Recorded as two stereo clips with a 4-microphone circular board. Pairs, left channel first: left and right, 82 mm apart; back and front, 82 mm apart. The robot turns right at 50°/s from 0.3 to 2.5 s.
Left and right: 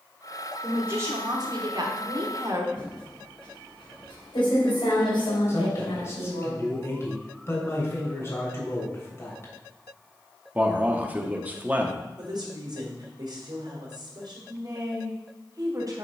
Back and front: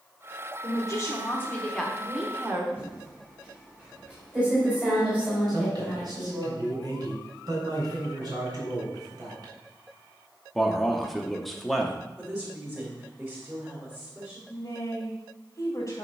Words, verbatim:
The magician wants me to get green hair. This is the sound of someone making out of keyboard. Maybe, but my fingers are too old for that. Far off, it looks flat. For this reason, they still have a special name. He returned.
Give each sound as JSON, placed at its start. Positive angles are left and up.
{"t": 0.6, "sound": "a woman speaking", "azimuth_deg": -155, "distance_m": 1.4}
{"t": 2.7, "sound": "typing on a keyboard", "azimuth_deg": 75, "distance_m": 3.5}
{"t": 5.5, "sound": "a man speaking", "azimuth_deg": 30, "distance_m": 3.0}
{"t": 10.6, "sound": "a man speaking", "azimuth_deg": -95, "distance_m": 0.9}
{"t": 12.2, "sound": "a woman speaking", "azimuth_deg": -75, "distance_m": 2.5}
{"t": 14.5, "sound": "a woman speaking", "azimuth_deg": -135, "distance_m": 2.0}